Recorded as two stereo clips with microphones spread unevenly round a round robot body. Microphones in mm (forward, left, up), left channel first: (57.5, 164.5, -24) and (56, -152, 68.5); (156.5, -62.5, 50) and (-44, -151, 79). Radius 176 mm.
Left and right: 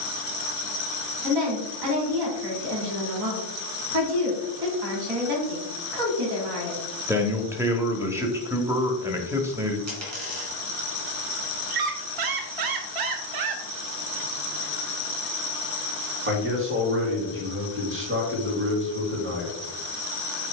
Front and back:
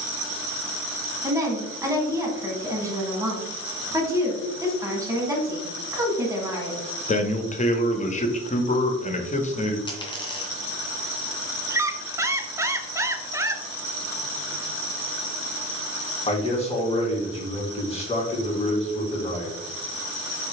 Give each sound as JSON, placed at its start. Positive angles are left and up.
{"t": 1.2, "sound": "a woman speaking", "azimuth_deg": -80, "distance_m": 3.0}
{"t": 7.1, "sound": "a man speaking", "azimuth_deg": 5, "distance_m": 1.2}
{"t": 9.9, "sound": "a dropped coin", "azimuth_deg": -45, "distance_m": 2.5}
{"t": 11.7, "sound": "a squeak", "azimuth_deg": -80, "distance_m": 0.9}
{"t": 16.3, "sound": "a man speaking", "azimuth_deg": -35, "distance_m": 3.5}